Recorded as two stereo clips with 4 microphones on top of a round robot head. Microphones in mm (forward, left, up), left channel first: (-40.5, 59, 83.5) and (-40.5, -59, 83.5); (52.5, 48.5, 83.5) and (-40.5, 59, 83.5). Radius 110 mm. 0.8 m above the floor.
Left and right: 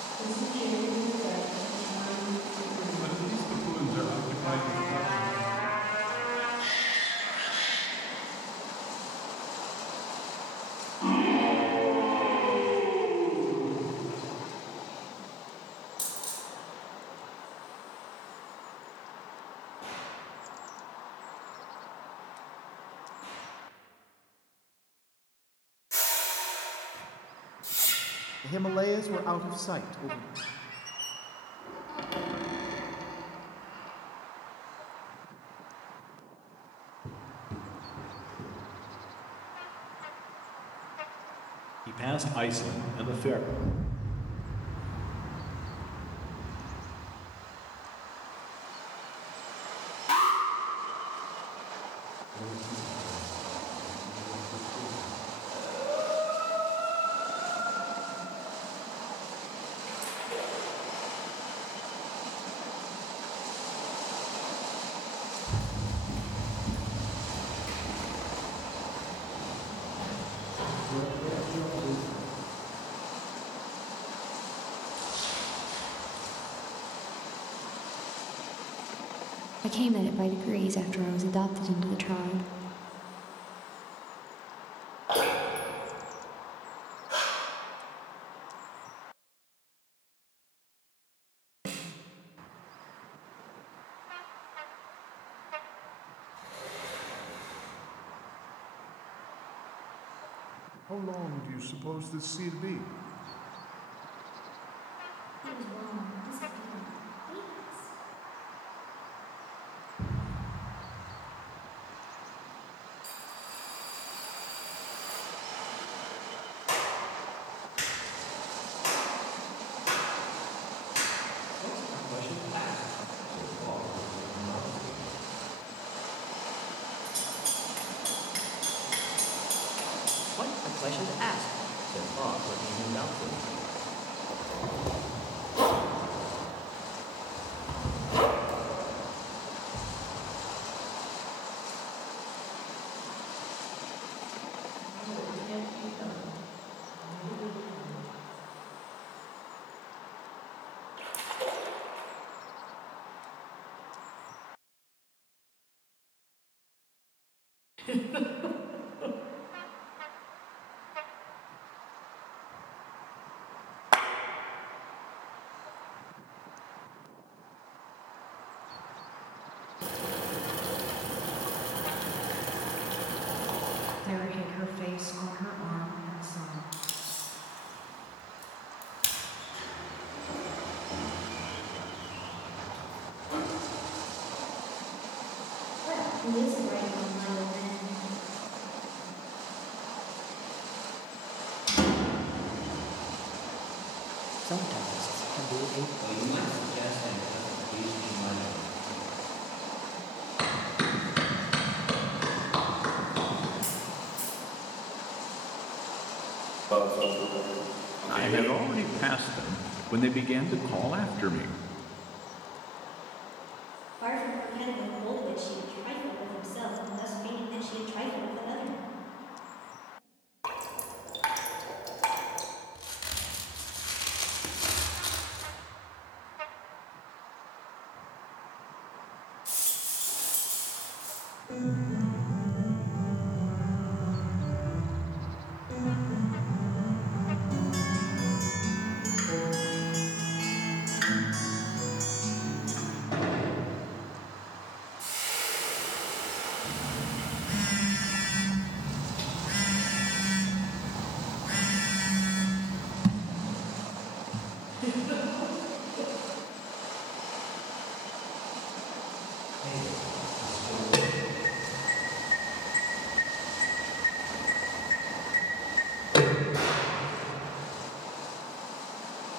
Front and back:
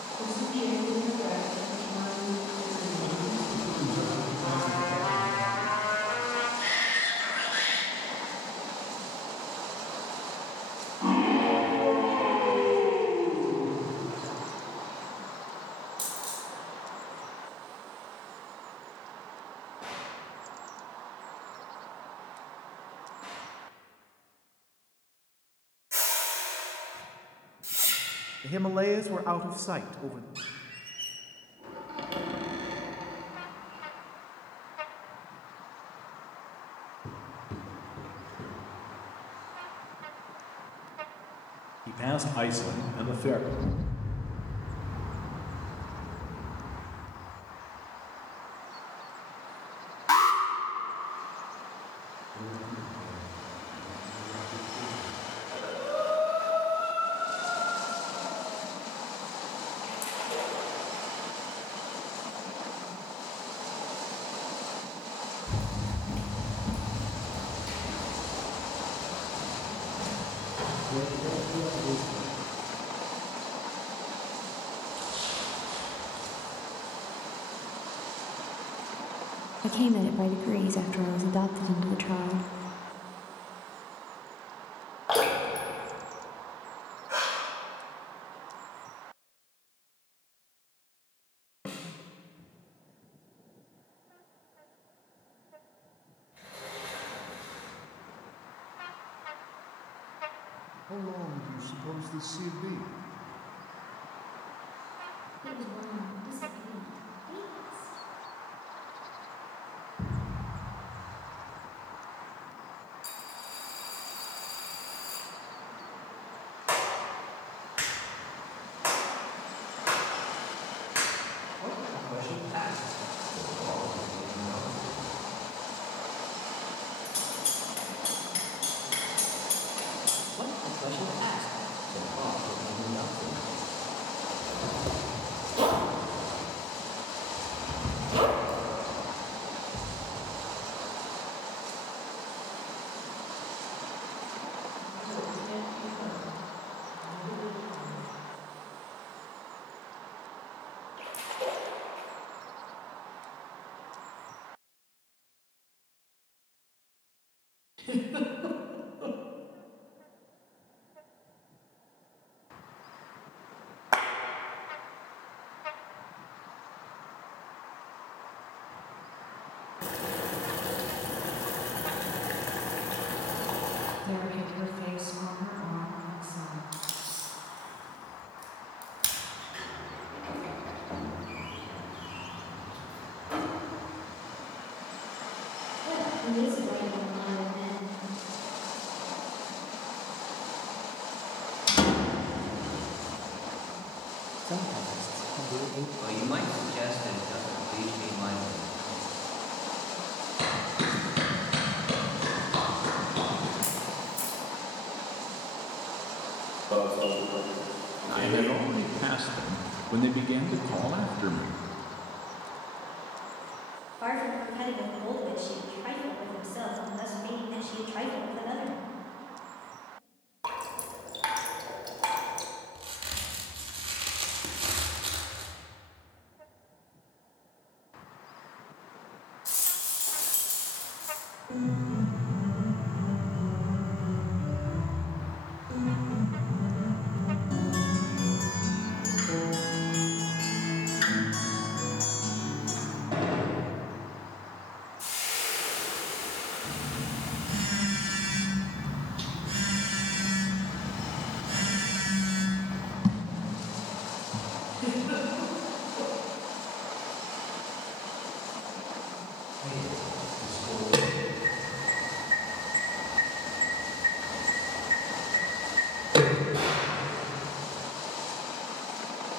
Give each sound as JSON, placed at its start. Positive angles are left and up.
{"t": 0.2, "sound": "a woman speaking", "azimuth_deg": 70, "distance_m": 3.0}
{"t": 3.0, "sound": "a man speaking", "azimuth_deg": 170, "distance_m": 1.7}
{"t": 4.4, "sound": "a trumpet", "azimuth_deg": 30, "distance_m": 1.4}
{"t": 6.6, "sound": "a shout", "azimuth_deg": 60, "distance_m": 1.3}
{"t": 11.0, "sound": "a scream", "azimuth_deg": 125, "distance_m": 1.6}
{"t": 16.0, "sound": "a dropped coin", "azimuth_deg": 140, "distance_m": 1.6}
{"t": 19.8, "sound": "a gunshot", "azimuth_deg": 95, "distance_m": 1.8}
{"t": 25.9, "sound": "a whoosh", "azimuth_deg": 135, "distance_m": 1.2}
{"t": 28.4, "sound": "a man speaking", "azimuth_deg": 125, "distance_m": 0.5}
{"t": 30.4, "sound": "a squeak", "azimuth_deg": 145, "distance_m": 0.8}
{"t": 37.0, "sound": "footsteps", "azimuth_deg": -20, "distance_m": 0.9}
{"t": 41.9, "sound": "a man speaking", "azimuth_deg": -10, "distance_m": 0.8}
{"t": 43.5, "sound": "an explosion", "azimuth_deg": 35, "distance_m": 1.2}
{"t": 50.1, "sound": "an alarm", "azimuth_deg": 50, "distance_m": 1.1}
{"t": 52.3, "sound": "a man speaking", "azimuth_deg": 160, "distance_m": 1.0}
{"t": 55.4, "sound": "breathing", "azimuth_deg": 100, "distance_m": 2.5}
{"t": 59.8, "sound": "a splash", "azimuth_deg": 5, "distance_m": 1.0}
{"t": 65.5, "sound": "running footsteps", "azimuth_deg": 10, "distance_m": 0.9}
{"t": 70.8, "sound": "a man speaking", "azimuth_deg": 170, "distance_m": 2.5}
{"t": 74.8, "sound": "a splash", "azimuth_deg": 145, "distance_m": 1.5}
{"t": 79.6, "sound": "a woman speaking", "azimuth_deg": -5, "distance_m": 0.5}
{"t": 85.1, "sound": "dripping", "azimuth_deg": 85, "distance_m": 2.5}
{"t": 87.1, "sound": "breathing", "azimuth_deg": 130, "distance_m": 0.7}
{"t": 91.7, "sound": "a snare drum", "azimuth_deg": -85, "distance_m": 0.5}
{"t": 96.3, "sound": "a sliding door", "azimuth_deg": 100, "distance_m": 2.5}
{"t": 100.9, "sound": "a man speaking", "azimuth_deg": -150, "distance_m": 0.5}
{"t": 105.4, "sound": "a woman speaking", "azimuth_deg": 135, "distance_m": 1.9}
{"t": 110.0, "sound": "a thud", "azimuth_deg": 80, "distance_m": 3.0}
{"t": 113.0, "sound": "a dropped coin", "azimuth_deg": 35, "distance_m": 0.8}
{"t": 116.7, "sound": "a clap", "azimuth_deg": 105, "distance_m": 1.5}
{"t": 121.6, "sound": "a man speaking", "azimuth_deg": 120, "distance_m": 1.7}
{"t": 127.0, "sound": "scissors", "azimuth_deg": 0, "distance_m": 1.9}
{"t": 130.4, "sound": "a man speaking", "azimuth_deg": 175, "distance_m": 1.0}
{"t": 134.3, "sound": "a zipper", "azimuth_deg": 145, "distance_m": 0.9}
{"t": 139.7, "sound": "a thud", "azimuth_deg": 110, "distance_m": 0.9}
{"t": 144.9, "sound": "a woman speaking", "azimuth_deg": -5, "distance_m": 2.0}
{"t": 151.0, "sound": "a splash", "azimuth_deg": -155, "distance_m": 0.6}
{"t": 157.8, "sound": "a giggle", "azimuth_deg": 165, "distance_m": 1.0}
{"t": 163.9, "sound": "a clap", "azimuth_deg": -140, "distance_m": 0.7}
{"t": 169.8, "sound": "boiling", "azimuth_deg": -50, "distance_m": 1.1}
{"t": 174.0, "sound": "a woman speaking", "azimuth_deg": -170, "distance_m": 1.4}
{"t": 176.7, "sound": "tape being pulled", "azimuth_deg": 130, "distance_m": 0.9}
{"t": 179.4, "sound": "a sliding door", "azimuth_deg": 100, "distance_m": 1.4}
{"t": 185.8, "sound": "a woman speaking", "azimuth_deg": 155, "distance_m": 2.0}
{"t": 191.7, "sound": "a door slam", "azimuth_deg": 35, "distance_m": 1.0}
{"t": 194.4, "sound": "a man speaking", "azimuth_deg": -175, "distance_m": 0.6}
{"t": 196.0, "sound": "a man speaking", "azimuth_deg": 95, "distance_m": 1.8}
{"t": 200.4, "sound": "a clap", "azimuth_deg": 165, "distance_m": 3.0}
{"t": 203.6, "sound": "a camera shutter", "azimuth_deg": 60, "distance_m": 2.5}
{"t": 206.7, "sound": "an alarm", "azimuth_deg": 165, "distance_m": 1.4}
{"t": 208.1, "sound": "a man speaking", "azimuth_deg": 165, "distance_m": 0.5}
{"t": 214.0, "sound": "a woman speaking", "azimuth_deg": 110, "distance_m": 2.5}
{"t": 220.4, "sound": "dripping", "azimuth_deg": 145, "distance_m": 1.2}
{"t": 222.8, "sound": "a crack", "azimuth_deg": 145, "distance_m": 0.8}
{"t": 229.4, "sound": "a rattle", "azimuth_deg": 50, "distance_m": 3.0}
{"t": 231.5, "sound": "a piano", "azimuth_deg": 155, "distance_m": 1.2}
{"t": 237.5, "sound": "a guitar", "azimuth_deg": 0, "distance_m": 1.7}
{"t": 243.1, "sound": "a gunshot", "azimuth_deg": 140, "distance_m": 1.7}
{"t": 245.0, "sound": "frying", "azimuth_deg": -25, "distance_m": 0.7}
{"t": 246.6, "sound": "a phone buzzing", "azimuth_deg": 165, "distance_m": 1.1}
{"t": 253.0, "sound": "a thud", "azimuth_deg": -135, "distance_m": 0.8}
{"t": 254.7, "sound": "a giggle", "azimuth_deg": 60, "distance_m": 3.5}
{"t": 259.6, "sound": "a man speaking", "azimuth_deg": 90, "distance_m": 3.0}
{"t": 260.9, "sound": "an alarm", "azimuth_deg": 140, "distance_m": 1.1}
{"t": 266.5, "sound": "a gunshot", "azimuth_deg": 145, "distance_m": 2.5}